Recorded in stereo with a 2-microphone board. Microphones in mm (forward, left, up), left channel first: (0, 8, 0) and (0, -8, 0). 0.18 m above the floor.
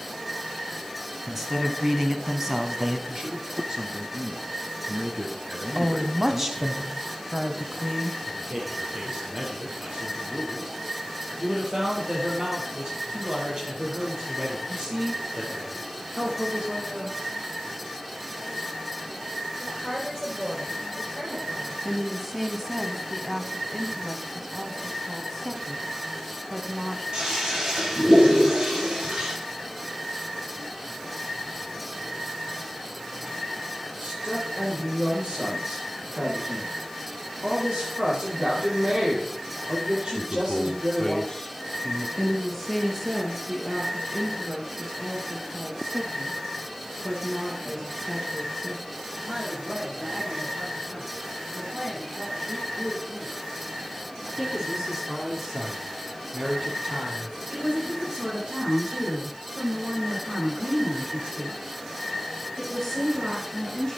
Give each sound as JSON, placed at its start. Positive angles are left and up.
{"t": 1.3, "sound": "a man speaking", "side_deg": -20, "distance_m": 2.0}
{"t": 3.1, "sound": "a man speaking", "side_deg": -60, "distance_m": 2.5}
{"t": 5.8, "sound": "a woman speaking", "side_deg": -20, "distance_m": 1.2}
{"t": 8.3, "sound": "a man speaking", "side_deg": -40, "distance_m": 5.0}
{"t": 14.7, "sound": "a man speaking", "side_deg": -50, "distance_m": 5.5}
{"t": 19.6, "sound": "a woman speaking", "side_deg": -30, "distance_m": 6.0}
{"t": 21.9, "sound": "a woman speaking", "side_deg": -15, "distance_m": 1.3}
{"t": 27.1, "sound": "a toilet flushing", "side_deg": -55, "distance_m": 5.0}
{"t": 34.0, "sound": "a man speaking", "side_deg": -75, "distance_m": 6.5}
{"t": 40.1, "sound": "a man speaking", "side_deg": 45, "distance_m": 1.7}
{"t": 42.2, "sound": "a woman speaking", "side_deg": 0, "distance_m": 4.0}
{"t": 49.1, "sound": "a man speaking", "side_deg": -60, "distance_m": 5.5}
{"t": 54.4, "sound": "a man speaking", "side_deg": -40, "distance_m": 4.0}
{"t": 57.5, "sound": "a woman speaking", "side_deg": -65, "distance_m": 6.5}
{"t": 62.6, "sound": "a woman speaking", "side_deg": 30, "distance_m": 3.0}